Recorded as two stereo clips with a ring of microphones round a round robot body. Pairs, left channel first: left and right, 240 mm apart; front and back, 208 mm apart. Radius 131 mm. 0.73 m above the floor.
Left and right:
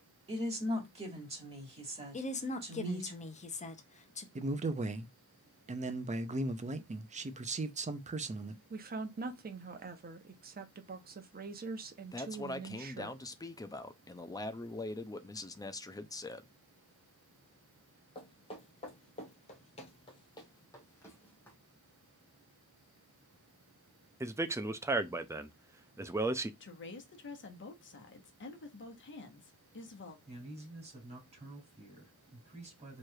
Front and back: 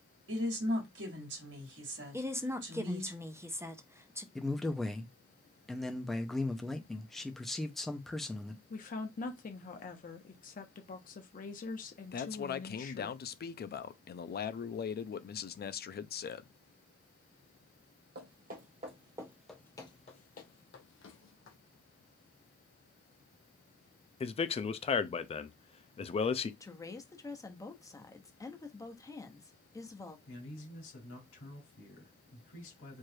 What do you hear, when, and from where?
0.3 s a woman speaking: 155° right, 1.7 m
2.1 s a woman speaking: 115° left, 0.8 m
4.3 s a man speaking: 90° right, 0.6 m
8.7 s a woman speaking: 45° right, 0.9 m
12.1 s a man speaking: 20° left, 0.6 m
18.1 s footsteps: 155° left, 1.1 m; by 21.6 s 10° left, 1.5 m
24.2 s a man speaking: 20° right, 0.5 m
26.6 s a woman speaking: 70° left, 1.1 m
30.3 s a man speaking: 25° right, 3 m